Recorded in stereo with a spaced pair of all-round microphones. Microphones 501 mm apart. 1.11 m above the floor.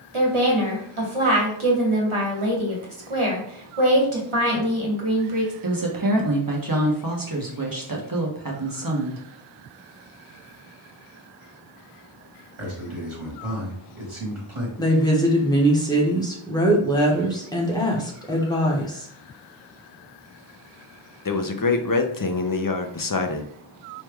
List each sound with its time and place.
0.1 s a woman speaking: 75° right (ahead or behind), 1.3 m
5.6 s a woman speaking: 40° right (ahead or behind), 1.0 m
12.6 s a man speaking: 70° right (ahead or behind), 1.6 m
14.8 s a woman speaking: 10° left (ahead or behind), 1.0 m
21.2 s a man speaking: 45° left (ahead or behind), 0.5 m